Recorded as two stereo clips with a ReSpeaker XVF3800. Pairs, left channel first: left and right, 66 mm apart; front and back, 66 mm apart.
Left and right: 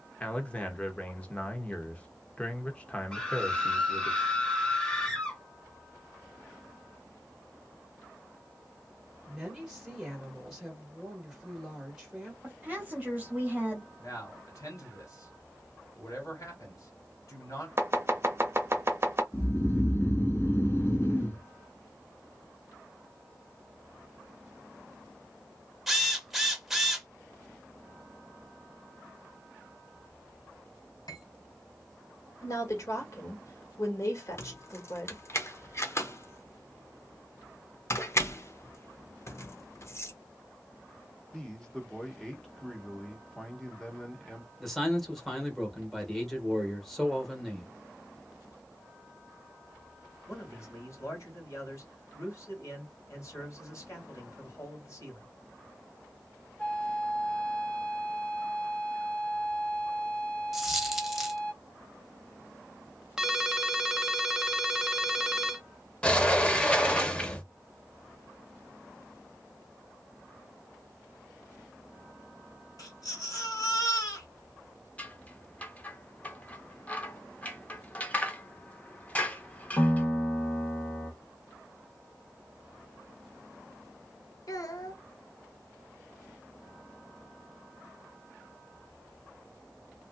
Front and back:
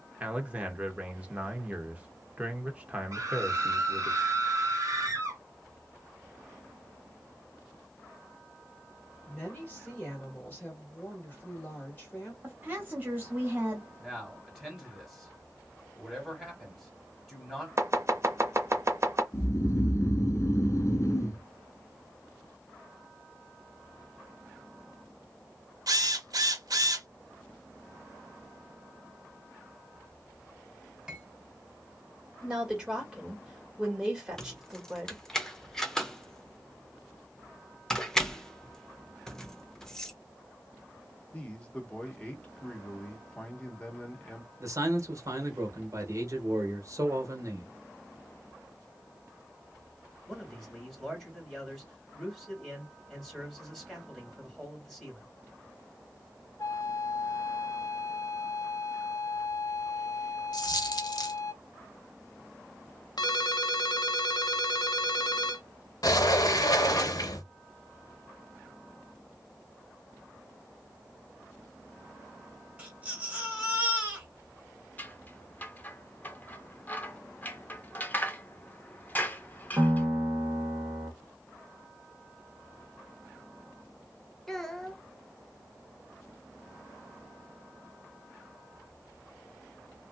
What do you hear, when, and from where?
0.2 s a man speaking: 135° left, 0.7 m
3.1 s a scream: 165° left, 1.7 m
9.3 s a woman speaking: 5° right, 1.3 m
12.4 s a woman speaking: 135° right, 1.2 m
14.0 s a man speaking: 90° left, 2 m
17.8 s chopping: 135° right, 0.6 m
19.3 s snoring: 35° left, 0.7 m
25.9 s a drill: 175° right, 0.7 m
31.1 s cutlery clinking: 100° left, 1.7 m
32.4 s a woman speaking: 105° left, 1.7 m
34.4 s keys jangling: 75° left, 0.6 m
41.3 s a man speaking: 20° left, 0.8 m
44.6 s a man speaking: 175° left, 1.1 m
50.3 s a man speaking: 85° left, 1.8 m
56.6 s a flute: 15° left, 0.6 m
60.5 s a dropped coin: 5° right, 0.7 m
63.2 s a ringtone: 10° right, 0.5 m
66.0 s a sliding door: 15° left, 0.6 m
72.8 s a baby crying: 110° left, 1.5 m
75.0 s scissors: 35° left, 0.6 m
79.8 s a piano: 125° left, 1.2 m
84.5 s a child speaking: 80° left, 0.7 m